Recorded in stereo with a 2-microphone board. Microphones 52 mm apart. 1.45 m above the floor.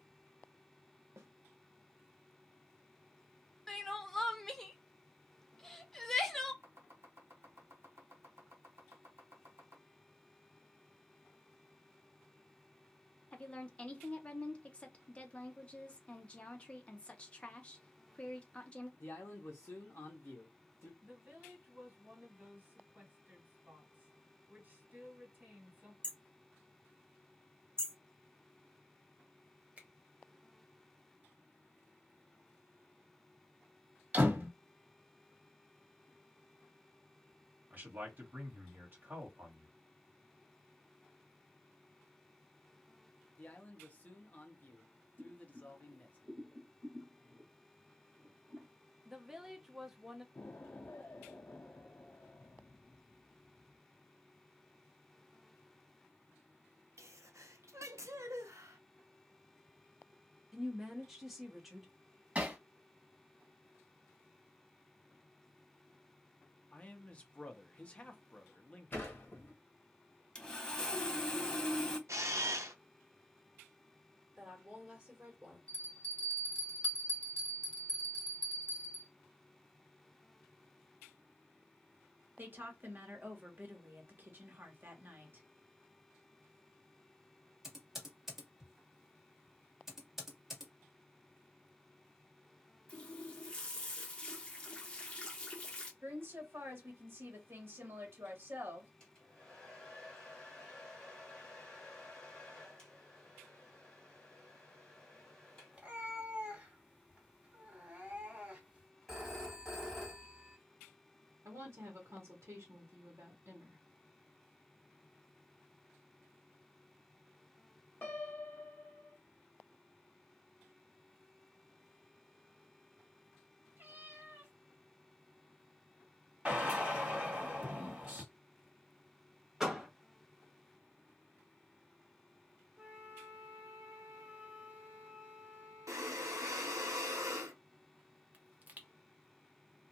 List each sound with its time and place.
1.2 s a snare drum: 60° right (ahead or behind), 0.6 m
3.7 s crying: 5° left (ahead or behind), 0.5 m
6.6 s chopping: 55° right (ahead or behind), 1.4 m
13.3 s a woman speaking: 25° left (ahead or behind), 0.8 m
19.0 s a man speaking: 45° left (ahead or behind), 0.7 m
21.0 s a woman speaking: 30° right (ahead or behind), 1.7 m
26.0 s hammering: 15° left (ahead or behind), 0.5 m
29.8 s a finger snap: 25° right (ahead or behind), 0.7 m
34.1 s a door slam: 25° right (ahead or behind), 1.8 m
37.7 s a man speaking: 40° right (ahead or behind), 1.5 m
43.4 s a man speaking: 30° left (ahead or behind), 0.7 m
45.2 s boiling: 25° right (ahead or behind), 1.6 m
49.0 s a woman speaking: 10° right (ahead or behind), 0.6 m
50.4 s an explosion: 45° left (ahead or behind), 0.5 m
57.0 s a sneeze: 70° right (ahead or behind), 0.6 m
60.5 s a woman speaking: 5° right (ahead or behind), 1.1 m
62.4 s hammering: 25° right (ahead or behind), 0.9 m
66.7 s a man speaking: 25° left (ahead or behind), 0.7 m
68.9 s a sliding door: 45° left (ahead or behind), 1.1 m
70.3 s sawing: 15° left (ahead or behind), 0.8 m
72.1 s a camera shutter: 65° right (ahead or behind), 0.6 m
74.4 s a woman speaking: 20° right (ahead or behind), 1.5 m
75.7 s a bell: 20° left (ahead or behind), 1.8 m
82.4 s a woman speaking: 35° right (ahead or behind), 1.2 m
87.6 s typing on a keyboard: 5° right (ahead or behind), 1.4 m
92.9 s a running tap: 20° left (ahead or behind), 0.7 m
96.0 s a woman speaking: 45° right (ahead or behind), 1.3 m
99.0 s a hair dryer: 15° left (ahead or behind), 1.5 m
105.7 s a cat meowing: 20° right (ahead or behind), 2.0 m
109.1 s a phone ringing: 5° left (ahead or behind), 1.6 m
111.5 s a woman speaking: 50° right (ahead or behind), 1.1 m
118.0 s a piano: 30° left (ahead or behind), 0.7 m
123.8 s a cat meowing: 40° right (ahead or behind), 1.1 m
126.5 s a drill: 25° right (ahead or behind), 1.8 m
129.6 s a door slam: 10° right (ahead or behind), 1.0 m
132.8 s a flute: 30° right (ahead or behind), 0.7 m
135.9 s breathing: 85° right, 0.9 m
138.3 s a pop: 30° right (ahead or behind), 0.7 m